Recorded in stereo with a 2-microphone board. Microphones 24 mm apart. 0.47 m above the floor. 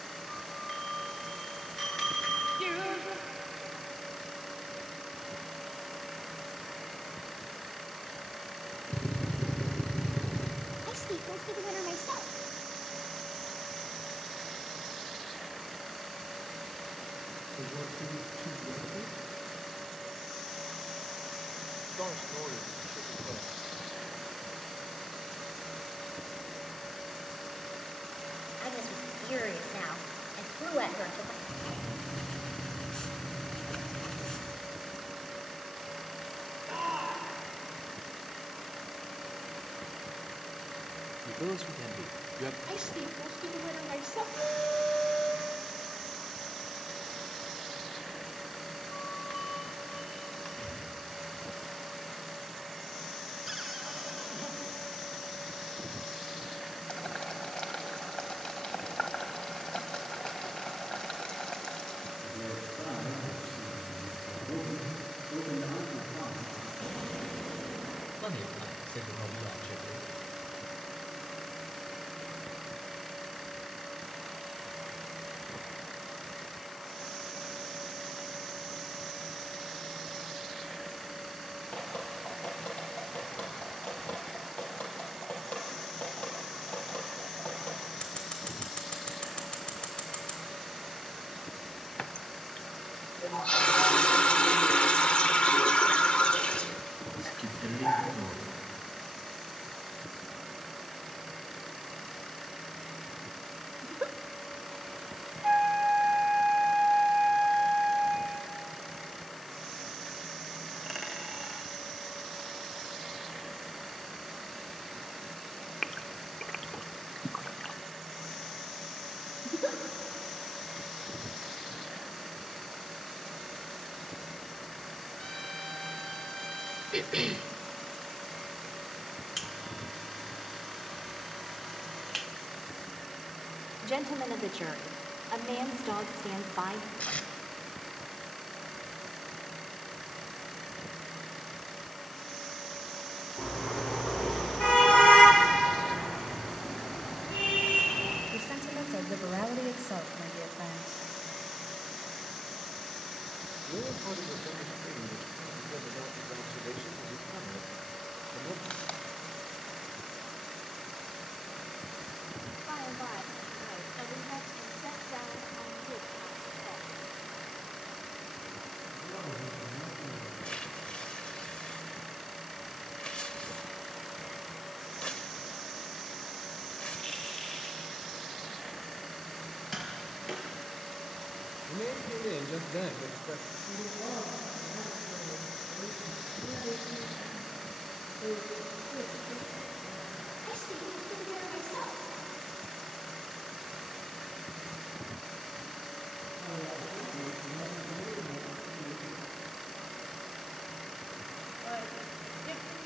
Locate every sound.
0.3 s a doorbell: 10° left (ahead or behind), 9 m
2.6 s singing: 15° right (ahead or behind), 0.5 m
8.9 s a drill: 70° left (ahead or behind), 3.5 m
10.8 s a woman speaking: 5° left (ahead or behind), 0.7 m
17.6 s a man speaking: 5° right (ahead or behind), 4.5 m
22.0 s a man speaking: centre (ahead or behind), 1.1 m
28.6 s a woman speaking: 65° left (ahead or behind), 1.9 m
31.4 s writing: 25° left (ahead or behind), 1.9 m
36.7 s a shout: 35° right (ahead or behind), 3.5 m
41.2 s a man speaking: 25° right (ahead or behind), 0.7 m
42.7 s a woman speaking: 35° right (ahead or behind), 1.5 m
44.4 s an alarm: 65° left (ahead or behind), 6 m
48.9 s a doorbell: 45° left (ahead or behind), 3.5 m
50.6 s a thud: 45° left (ahead or behind), 9.5 m
53.5 s a cupboard door: 5° right (ahead or behind), 2.5 m
56.9 s boiling: 45° left (ahead or behind), 2 m
62.2 s a man speaking: 45° left (ahead or behind), 5.5 m
66.8 s an explosion: 45° left (ahead or behind), 3 m
68.2 s a man speaking: 55° left (ahead or behind), 2.5 m
81.7 s dripping: 70° left (ahead or behind), 4.5 m
88.0 s scissors: 35° left (ahead or behind), 2.5 m
92.0 s a running tap: 50° left (ahead or behind), 0.8 m
97.2 s a man speaking: 5° right (ahead or behind), 3.5 m
103.8 s a giggle: 45° right (ahead or behind), 0.7 m
105.4 s a flute: 15° right (ahead or behind), 2.5 m
110.7 s a dropped coin: 10° left (ahead or behind), 3 m
115.8 s a gasp: 20° left (ahead or behind), 0.7 m
119.5 s a giggle: 55° left (ahead or behind), 3 m
125.2 s a trumpet: 50° left (ahead or behind), 5 m
126.9 s a cough: 25° right (ahead or behind), 0.7 m
129.4 s a buzzer: centre (ahead or behind), 0.8 m
133.8 s a woman speaking: 15° right (ahead or behind), 1.2 m
137.0 s tape being pulled: 70° left (ahead or behind), 1.1 m
143.4 s a car horn: 60° left (ahead or behind), 9 m
148.3 s a woman speaking: 20° right (ahead or behind), 1.8 m
153.7 s a man speaking: 30° right (ahead or behind), 1.6 m
158.7 s a pop: 60° left (ahead or behind), 1.6 m
162.7 s a woman speaking: 15° left (ahead or behind), 1.3 m
168.9 s a man speaking: 70° left (ahead or behind), 3.5 m
170.4 s tearing paper: 45° left (ahead or behind), 1.2 m
177.0 s keys jangling: 40° left (ahead or behind), 8 m
179.7 s tapping: centre (ahead or behind), 4.5 m
181.7 s a man speaking: 35° left (ahead or behind), 1.3 m
183.7 s a woman speaking: 60° left (ahead or behind), 8 m
190.4 s a woman speaking: 55° left (ahead or behind), 5.5 m
196.3 s a woman speaking: 80° left, 6 m
201.6 s a woman speaking: 40° left (ahead or behind), 3 m